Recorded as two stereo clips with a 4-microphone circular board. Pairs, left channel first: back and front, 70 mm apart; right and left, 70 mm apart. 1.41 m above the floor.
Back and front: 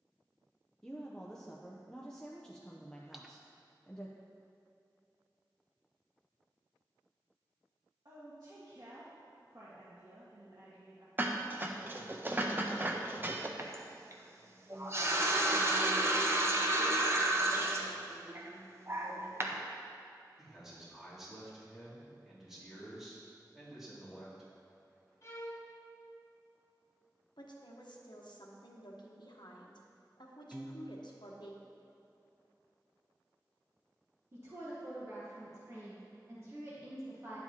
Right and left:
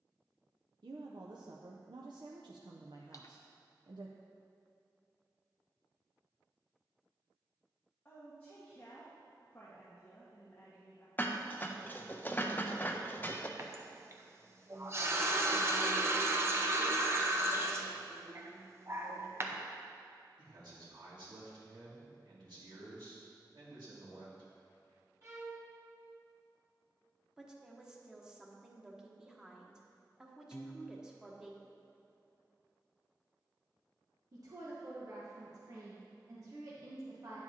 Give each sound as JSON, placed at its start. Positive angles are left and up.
{"t": 0.8, "sound": "a woman speaking", "azimuth_deg": 100, "distance_m": 0.5}
{"t": 3.1, "sound": "a splash", "azimuth_deg": -85, "distance_m": 0.6}
{"t": 8.1, "sound": "a woman speaking", "azimuth_deg": -30, "distance_m": 1.5}
{"t": 11.2, "sound": "dishes clattering", "azimuth_deg": -45, "distance_m": 0.5}
{"t": 13.6, "sound": "a running tap", "azimuth_deg": 45, "distance_m": 0.7}
{"t": 20.4, "sound": "a man speaking", "azimuth_deg": 85, "distance_m": 2.5}
{"t": 25.2, "sound": "a violin", "azimuth_deg": 135, "distance_m": 2.0}
{"t": 27.4, "sound": "a woman speaking", "azimuth_deg": 170, "distance_m": 1.1}
{"t": 30.5, "sound": "a piano", "azimuth_deg": -80, "distance_m": 0.5}
{"t": 34.3, "sound": "a woman speaking", "azimuth_deg": 50, "distance_m": 1.2}